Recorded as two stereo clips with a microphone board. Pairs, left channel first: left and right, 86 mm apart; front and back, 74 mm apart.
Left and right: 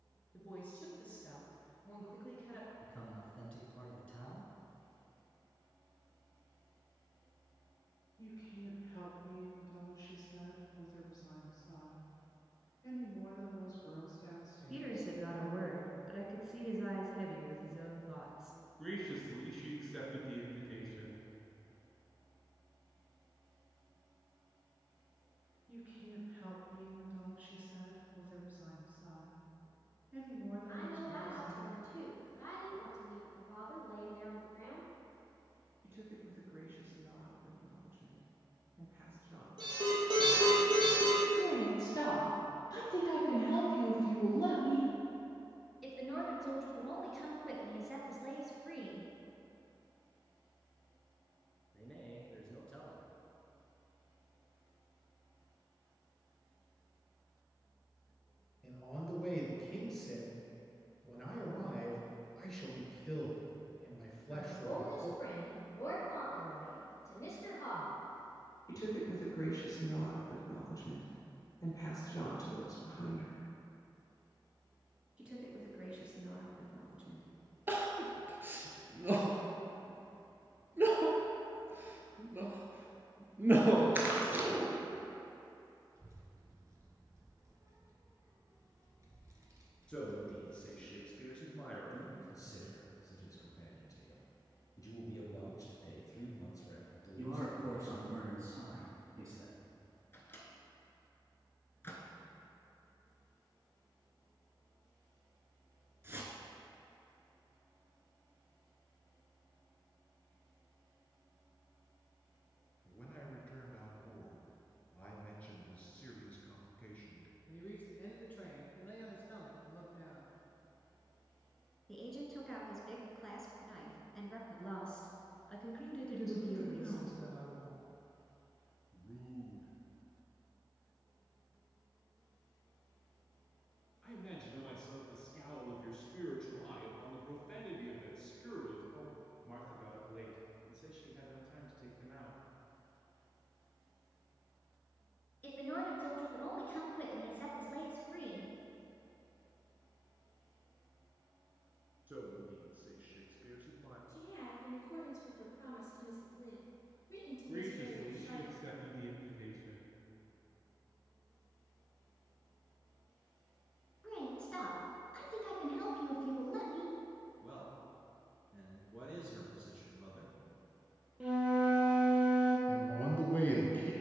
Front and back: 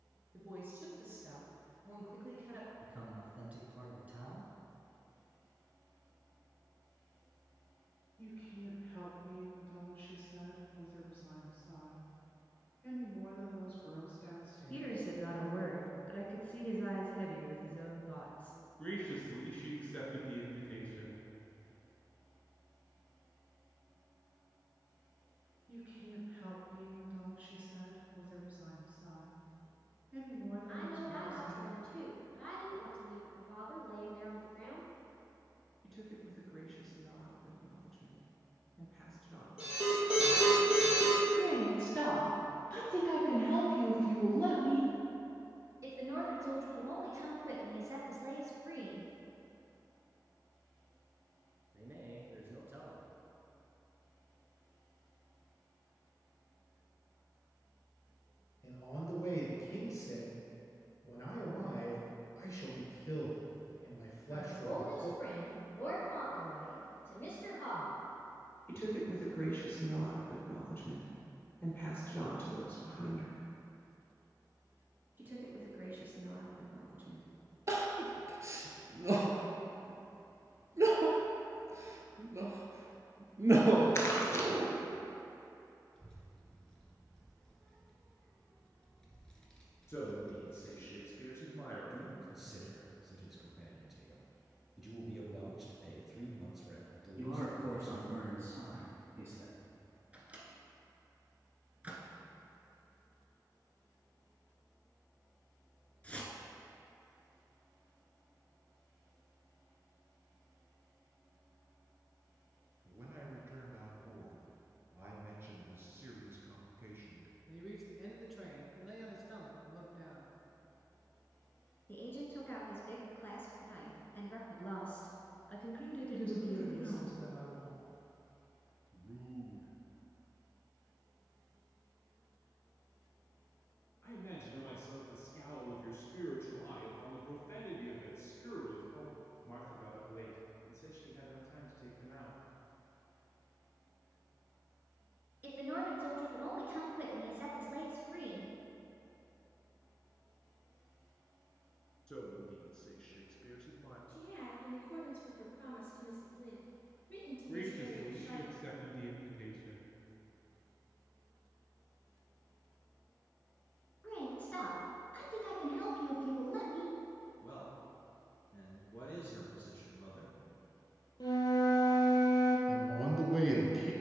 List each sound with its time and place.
0.3 s a woman speaking: 150° left, 1.6 m
2.8 s a man speaking: 150° left, 1.3 m
8.2 s a woman speaking: 75° left, 2.0 m
14.7 s a woman speaking: 15° right, 1.1 m
18.8 s a man speaking: 10° left, 1.4 m
25.7 s a woman speaking: 135° right, 1.7 m
30.7 s a woman speaking: 65° left, 2 m
35.8 s a woman speaking: 85° right, 1.2 m
39.6 s an alarm: 105° right, 2 m
41.4 s a woman speaking: 85° left, 1.8 m
45.8 s a woman speaking: 175° right, 1.6 m
51.7 s a man speaking: 160° left, 1.2 m
58.6 s a man speaking: 10° left, 1.7 m
64.3 s a woman speaking: 55° left, 1.6 m
68.7 s a woman speaking: 70° left, 1.7 m
75.2 s a woman speaking: 155° right, 1.6 m
77.7 s crying: 145° right, 0.8 m
84.0 s crumpling: 30° right, 0.9 m
86.0 s a child speaking: 70° right, 1.5 m
89.9 s a man speaking: 20° left, 2 m
91.9 s a man speaking: 95° left, 1.8 m
97.2 s a man speaking: 125° right, 2.0 m
100.1 s a microwave: 130° left, 1.0 m
106.0 s a whoosh: 55° right, 0.8 m
112.8 s a man speaking: 155° left, 1.3 m
117.5 s a man speaking: 100° left, 1.2 m
121.9 s a woman speaking: 10° left, 1.2 m
124.5 s a woman speaking: 35° left, 1.1 m
126.1 s a woman speaking: straight ahead, 1.2 m
128.9 s a man speaking: 170° right, 1.2 m
134.0 s a man speaking: 15° left, 1.6 m
138.9 s a man speaking: 15° right, 1.8 m
145.4 s a woman speaking: 145° left, 1.4 m
152.1 s a man speaking: 60° right, 1.1 m
154.1 s a woman speaking: 65° left, 1.9 m
157.5 s a man speaking: 75° right, 1.5 m
164.0 s a woman speaking: 30° left, 1.3 m
167.4 s a man speaking: 20° right, 1.2 m
171.2 s a flute: 15° right, 0.8 m
172.7 s a man speaking: 95° left, 1.1 m